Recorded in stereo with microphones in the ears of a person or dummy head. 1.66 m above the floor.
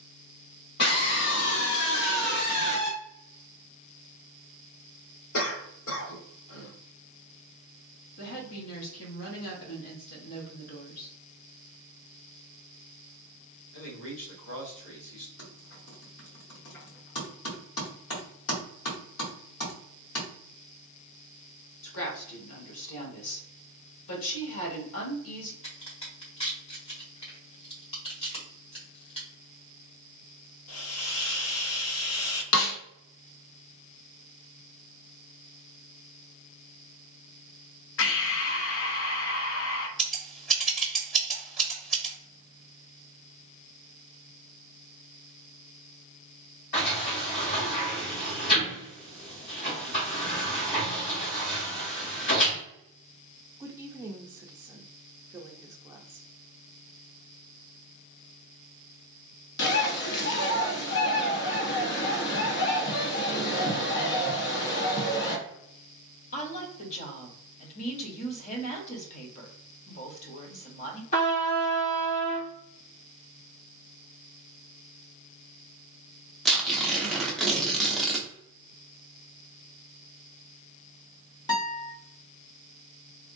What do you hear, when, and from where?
0.8 s a scream: 60° left (ahead or behind), 1.3 m; by 2.9 s 35° left (ahead or behind), 1.1 m
5.3 s a cough: 75° left (ahead or behind), 1.4 m
8.2 s a woman speaking: 70° left (ahead or behind), 1.1 m
13.7 s a man speaking: 75° left (ahead or behind), 1.6 m
15.4 s typing on a keyboard: 70° left (ahead or behind), 1.8 m
21.8 s a woman speaking: 75° left (ahead or behind), 1.7 m
25.6 s a crack: 40° left (ahead or behind), 1.2 m
30.7 s a hiss: 75° left (ahead or behind), 0.5 m
32.5 s a snare drum: 80° left, 0.5 m
38.0 s breathing: 75° left (ahead or behind), 0.6 m
40.0 s scissors: centre (ahead or behind), 1.0 m
46.7 s a sliding door: 55° left (ahead or behind), 1.9 m
53.6 s a woman speaking: 10° right (ahead or behind), 0.7 m
59.6 s a bird: 60° left (ahead or behind), 0.8 m
66.3 s a woman speaking: 45° left (ahead or behind), 1.0 m
71.1 s a trumpet: 45° left (ahead or behind), 1.3 m
76.5 s tearing paper: 5° left (ahead or behind), 0.7 m
81.5 s a guitar: 25° left (ahead or behind), 0.9 m